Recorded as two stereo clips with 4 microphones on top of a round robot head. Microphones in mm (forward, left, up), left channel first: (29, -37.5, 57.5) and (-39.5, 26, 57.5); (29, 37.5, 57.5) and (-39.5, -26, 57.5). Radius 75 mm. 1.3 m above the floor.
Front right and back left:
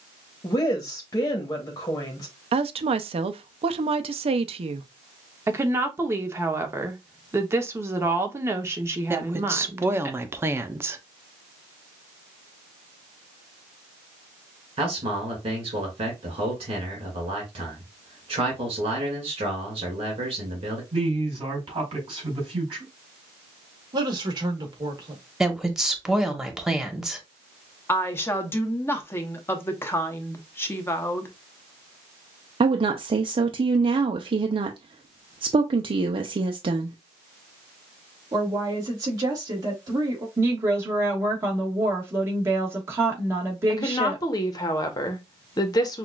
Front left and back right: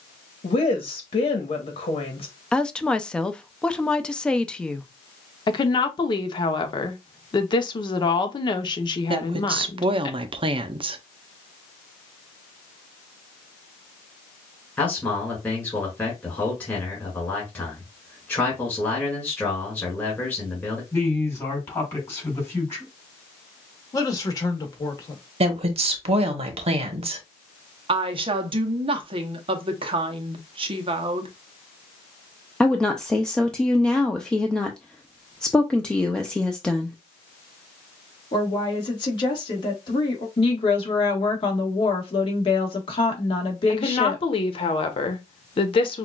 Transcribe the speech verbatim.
Whiz, spin went the coins. As to myself, what am I to say to you? I could not believe, however, that this was at all the notion she had that in would mind. Spoil my plans. How small a things will affect the whole tenor of a lifetime. Trifles lighter than straws are levers in the building. These are topics for the future. Let us return to Portland. That would spoil my plans. I shall do nothing of the kind, she vowed. I would not say so to you now if he had not spoken to you as he has done. Or why is it suggested that three Negroes were at work on the wharf loading bales of cotton on a big ship? I could not believe, however, that this was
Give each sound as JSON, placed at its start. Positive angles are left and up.
{"t": 0.4, "sound": "a woman speaking", "azimuth_deg": 15, "distance_m": 1.0}
{"t": 2.5, "sound": "a woman speaking", "azimuth_deg": 125, "distance_m": 0.6}
{"t": 5.5, "sound": "a woman speaking", "azimuth_deg": 75, "distance_m": 0.9}
{"t": 9.1, "sound": "a woman speaking", "azimuth_deg": -160, "distance_m": 0.7}
{"t": 14.8, "sound": "a man speaking", "azimuth_deg": 115, "distance_m": 2.5}
{"t": 20.9, "sound": "a woman speaking", "azimuth_deg": 100, "distance_m": 4.0}
{"t": 23.9, "sound": "a man speaking", "azimuth_deg": 95, "distance_m": 1.3}
{"t": 25.4, "sound": "a woman speaking", "azimuth_deg": -135, "distance_m": 1.1}
{"t": 27.9, "sound": "a woman speaking", "azimuth_deg": -110, "distance_m": 0.9}
{"t": 32.6, "sound": "a woman speaking", "azimuth_deg": 125, "distance_m": 0.6}
{"t": 38.3, "sound": "a woman speaking", "azimuth_deg": 85, "distance_m": 1.6}
{"t": 40.4, "sound": "a woman speaking", "azimuth_deg": 75, "distance_m": 1.5}
{"t": 43.7, "sound": "a woman speaking", "azimuth_deg": 10, "distance_m": 0.9}